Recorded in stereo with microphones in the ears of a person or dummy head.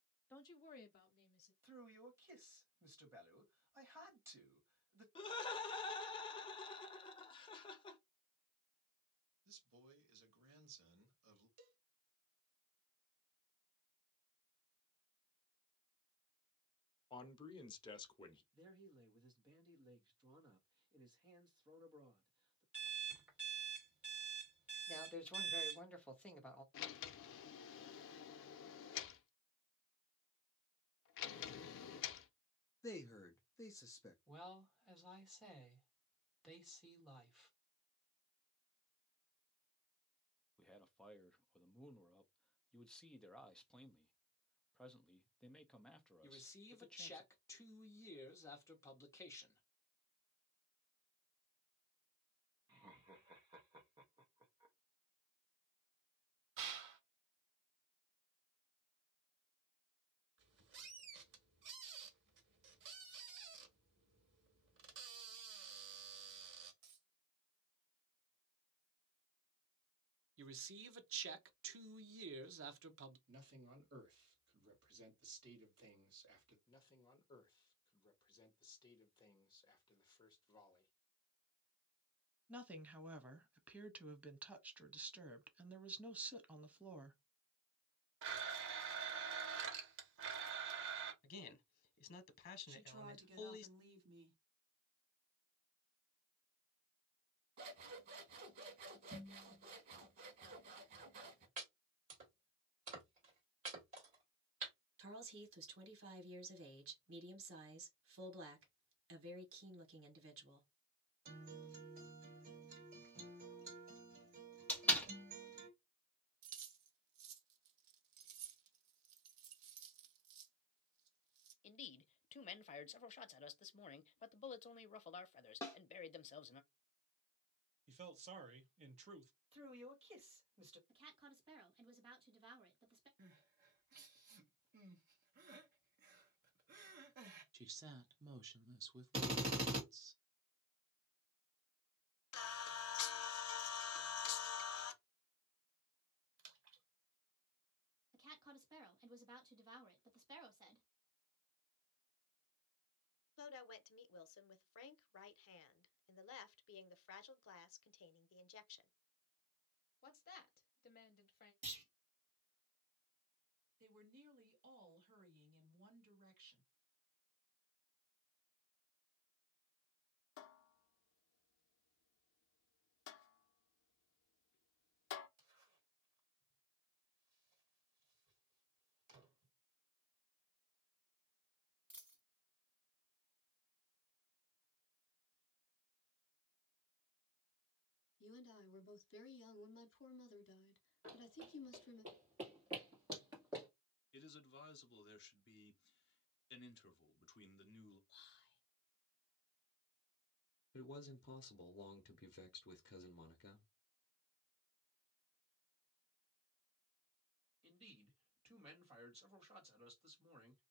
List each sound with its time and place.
0.3 s a woman speaking: 5° left (ahead or behind), 0.6 m; by 1.5 s 50° left (ahead or behind), 0.9 m
1.6 s a man speaking: 15° right (ahead or behind), 1.6 m
5.2 s laughter: 20° left (ahead or behind), 0.6 m
9.4 s a man speaking: 75° right (ahead or behind), 1.1 m
11.6 s a cowbell: 50° right (ahead or behind), 0.6 m
17.1 s a man speaking: 25° left (ahead or behind), 0.7 m
18.5 s a man speaking: 25° right (ahead or behind), 1.2 m
22.7 s an alarm clock: 10° right (ahead or behind), 1.5 m
24.9 s a man speaking: 5° left (ahead or behind), 1.1 m
26.7 s a sliding door: 70° left (ahead or behind), 0.5 m
32.8 s a man speaking: 10° left (ahead or behind), 0.5 m
34.3 s a woman speaking: 5° right (ahead or behind), 1.5 m
40.6 s a man speaking: centre (ahead or behind), 0.6 m
46.2 s a man speaking: 10° left (ahead or behind), 1.0 m
52.7 s laughter: 20° right (ahead or behind), 0.8 m
56.6 s a gunshot: 60° right (ahead or behind), 1.2 m
60.4 s a squeak: 50° right (ahead or behind), 1.1 m
66.8 s a dropped coin: 65° right (ahead or behind), 1.5 m
70.4 s a man speaking: 65° right (ahead or behind), 0.8 m
73.3 s a man speaking: 60° right (ahead or behind), 1.7 m
76.7 s a man speaking: 20° left (ahead or behind), 0.9 m
82.5 s a woman speaking: 10° right (ahead or behind), 0.6 m
88.2 s a blender: 65° right (ahead or behind), 1.1 m
91.2 s a man speaking: 50° left (ahead or behind), 0.9 m
92.7 s a woman speaking: 60° right (ahead or behind), 1.7 m
97.6 s scissors: 40° right (ahead or behind), 1.2 m
101.6 s chopping: 40° right (ahead or behind), 1.8 m
105.0 s a woman speaking: 65° right (ahead or behind), 1.6 m
111.2 s a guitar: 45° right (ahead or behind), 2 m
114.7 s a door slam: 5° left (ahead or behind), 1.2 m
116.4 s keys jangling: 60° right (ahead or behind), 0.9 m
121.6 s a man speaking: 40° left (ahead or behind), 0.5 m
125.6 s a snare drum: 10° left (ahead or behind), 1.0 m
127.9 s a man speaking: 35° right (ahead or behind), 0.8 m
129.5 s a man speaking: 35° right (ahead or behind), 1.7 m
130.9 s a woman speaking: 30° right (ahead or behind), 1.3 m
133.2 s crying: 50° right (ahead or behind), 1.0 m
137.5 s a woman speaking: 20° right (ahead or behind), 0.5 m
139.1 s a drill: 35° right (ahead or behind), 1.7 m
142.3 s singing: 70° left (ahead or behind), 0.7 m
146.4 s a splash: 80° right, 1.4 m
148.1 s a woman speaking: 20° right (ahead or behind), 1.2 m
153.4 s a woman speaking: 80° left, 0.7 m
160.0 s a woman speaking: 40° left (ahead or behind), 0.9 m
161.6 s a clunk: 35° right (ahead or behind), 1.9 m
163.8 s a woman speaking: 50° right (ahead or behind), 2 m
170.4 s a cupboard door: 70° left (ahead or behind), 0.5 m
175.4 s a zipper: 45° right (ahead or behind), 2 m
181.9 s a dropped coin: 5° right (ahead or behind), 0.9 m
188.2 s a woman speaking: 50° left (ahead or behind), 0.9 m
191.0 s running footsteps: 35° right (ahead or behind), 2.5 m; by 193.7 s 10° right (ahead or behind), 1.3 m
194.1 s a man speaking: 45° left (ahead or behind), 0.9 m
198.1 s whispering: 55° left (ahead or behind), 0.7 m
200.7 s a man speaking: 45° left (ahead or behind), 0.8 m
207.6 s a man speaking: 35° right (ahead or behind), 1.8 m